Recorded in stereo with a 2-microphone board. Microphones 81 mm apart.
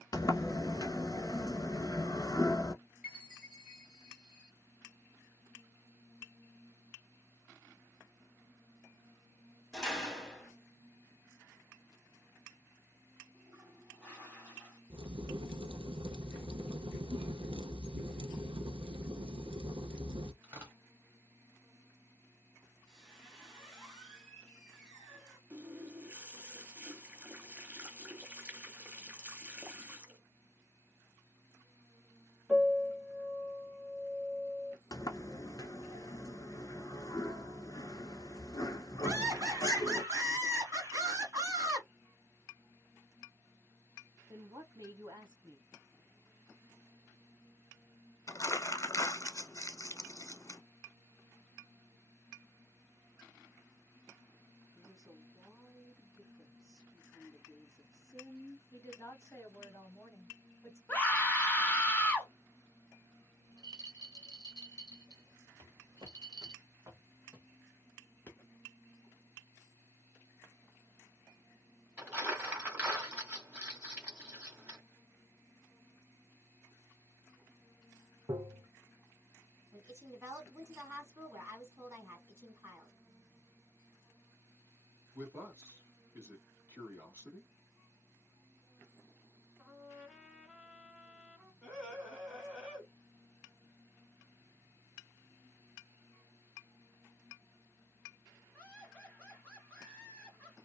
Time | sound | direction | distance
0.1 | a sliding door | 50° left (ahead or behind) | 0.6 m
3.0 | a chime | 5° right (ahead or behind) | 2 m
9.7 | a door slam | centre (ahead or behind) | 1.2 m
13.3 | a toilet flushing | 15° left (ahead or behind) | 1.7 m
14.9 | a crack | 80° right | 0.7 m
20.4 | tearing paper | 25° right (ahead or behind) | 1.8 m
22.6 | a squeak | centre (ahead or behind) | 1.5 m
25.5 | a running tap | 20° right (ahead or behind) | 0.6 m
32.5 | a piano | centre (ahead or behind) | 1.3 m
34.9 | a sliding door | 45° left (ahead or behind) | 0.6 m
39.0 | laughter | 35° right (ahead or behind) | 2.0 m
44.3 | a woman speaking | 40° right (ahead or behind) | 1.2 m
48.3 | crumpling | 40° left (ahead or behind) | 0.6 m
54.8 | a woman speaking | centre (ahead or behind) | 1.9 m
58.7 | a woman speaking | 30° left (ahead or behind) | 1.3 m
60.9 | a scream | 20° left (ahead or behind) | 0.9 m
63.5 | a rattle | 50° right (ahead or behind) | 1.1 m
65.6 | footsteps | 65° right (ahead or behind) | 1.3 m
72.0 | crumpling | 15° right (ahead or behind) | 1.6 m
78.3 | tapping | 75° right (ahead or behind) | 0.7 m
79.7 | a woman speaking | 30° right (ahead or behind) | 1.5 m
85.1 | a man speaking | 30° right (ahead or behind) | 1.7 m
89.6 | a trumpet | 5° right (ahead or behind) | 1.4 m
91.6 | a scream | 15° right (ahead or behind) | 2 m
98.5 | laughter | 15° left (ahead or behind) | 1.4 m